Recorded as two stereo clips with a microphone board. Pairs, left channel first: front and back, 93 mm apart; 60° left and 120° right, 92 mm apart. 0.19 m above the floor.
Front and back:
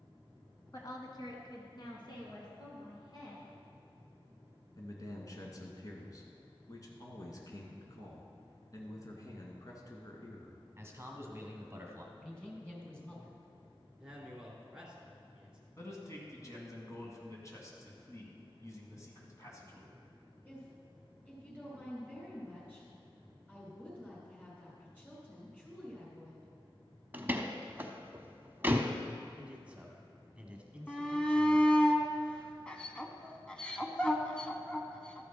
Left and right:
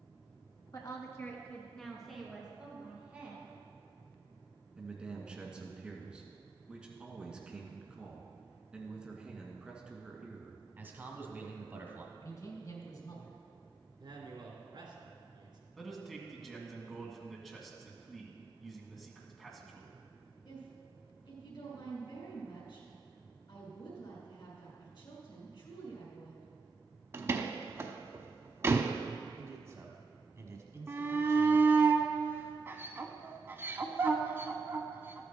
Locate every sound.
0.7 s a woman speaking: 40° left, 1.6 m; by 3.4 s 45° right, 3.5 m
4.8 s a man speaking: 40° right, 1.9 m
10.8 s a man speaking: 160° right, 1.4 m
12.2 s a man speaking: 75° left, 2 m
14.0 s a man speaking: 100° right, 2.5 m
15.8 s a man speaking: 25° right, 1.9 m
20.4 s a woman speaking: 70° left, 2.5 m
27.1 s a door slam: 135° right, 0.7 m
29.4 s a man speaking: 115° right, 1.1 m
30.9 s a shout: 75° right, 1.2 m